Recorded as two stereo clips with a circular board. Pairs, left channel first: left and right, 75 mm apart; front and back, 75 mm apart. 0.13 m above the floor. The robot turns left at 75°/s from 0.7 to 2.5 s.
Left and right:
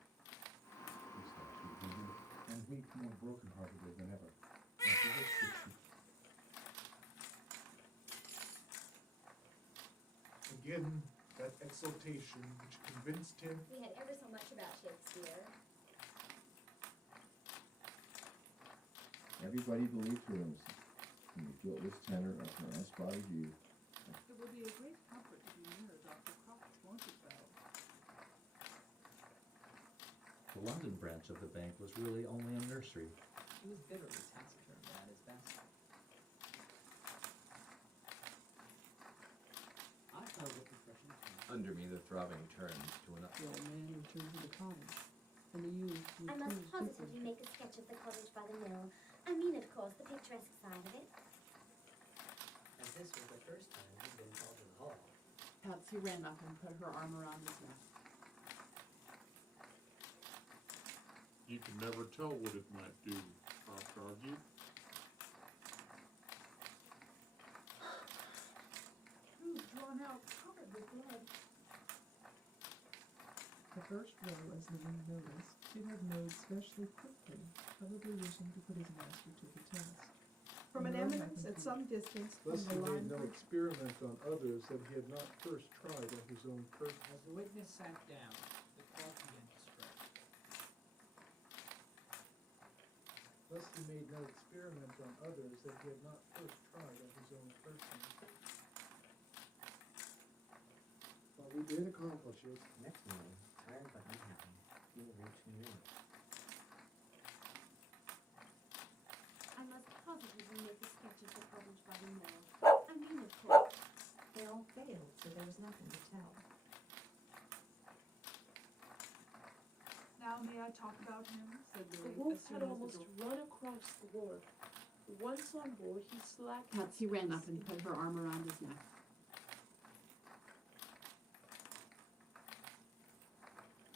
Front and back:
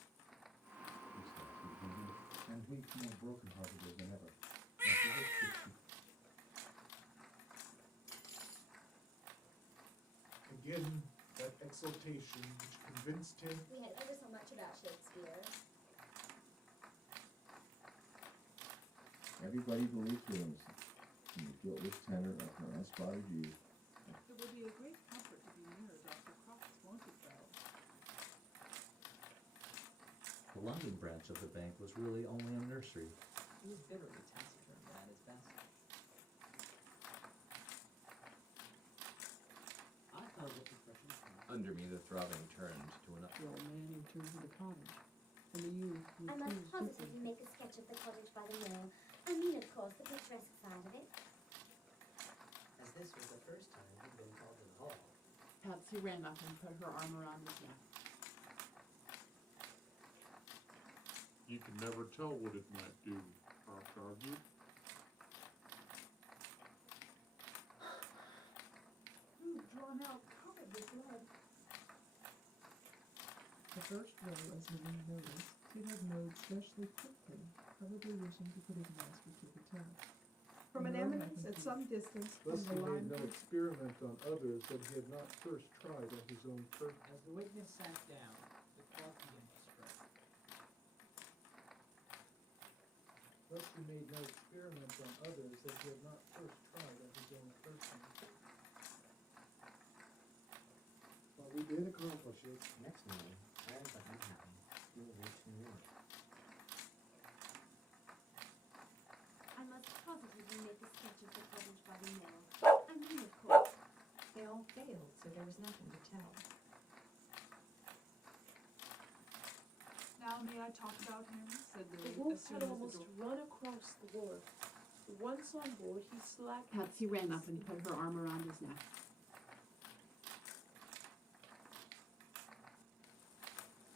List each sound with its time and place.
1.1 s a man speaking: 95° left, 2.5 m; by 5.8 s 5° right, 2.5 m
4.8 s a baby crying: 125° left, 0.7 m
8.1 s cutlery clinking: 35° left, 1.5 m
10.5 s a man speaking: 5° right, 1.9 m
13.7 s a woman speaking: 10° right, 2 m
19.4 s a man speaking: 45° left, 2.5 m
24.3 s a woman speaking: 40° right, 1.2 m
30.5 s a man speaking: 165° left, 1.5 m
33.6 s a man speaking: 20° left, 1.9 m
40.1 s a man speaking: 20° left, 2 m
41.5 s a man speaking: 135° right, 1.1 m
43.4 s a woman speaking: 40° right, 1.1 m
46.3 s a woman speaking: straight ahead, 2.5 m
52.8 s a man speaking: 5° left, 2 m
55.6 s a woman speaking: 45° left, 2 m
61.5 s a man speaking: 10° left, 1.1 m
67.8 s breathing: straight ahead, 1.5 m
69.4 s a woman speaking: 10° right, 2.0 m
73.8 s a woman speaking: 155° left, 1.9 m
80.7 s a woman speaking: 135° right, 1.3 m
82.4 s a man speaking: 15° right, 1.9 m
87.1 s a man speaking: 175° right, 1.3 m
93.5 s a man speaking: 10° left, 2 m
98.2 s a snare drum: 50° left, 2.5 m
101.4 s a man speaking: 5° right, 1.9 m
102.8 s a man speaking: 35° left, 1.9 m
109.6 s a woman speaking: 50° right, 1.2 m
112.6 s a dog barking: 60° left, 0.7 m
114.3 s a woman speaking: 75° right, 1.4 m
120.2 s a woman speaking: 120° left, 1.0 m
122.0 s a woman speaking: 160° left, 1.1 m
126.7 s a woman speaking: 5° right, 1.2 m